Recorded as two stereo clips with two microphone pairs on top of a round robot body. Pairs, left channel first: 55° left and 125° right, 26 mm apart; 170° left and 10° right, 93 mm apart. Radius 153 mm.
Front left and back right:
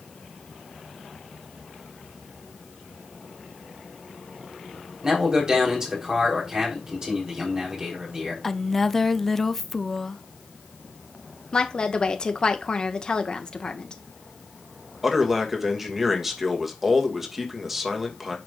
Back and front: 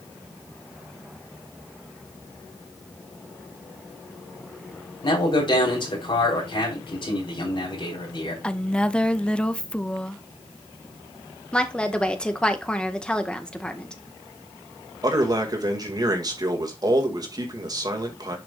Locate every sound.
5.0 s a man speaking: straight behind, 4 m
8.4 s a woman speaking: 135° left, 0.8 m
11.5 s a woman speaking: 100° left, 1.6 m
15.0 s a man speaking: 50° right, 2.5 m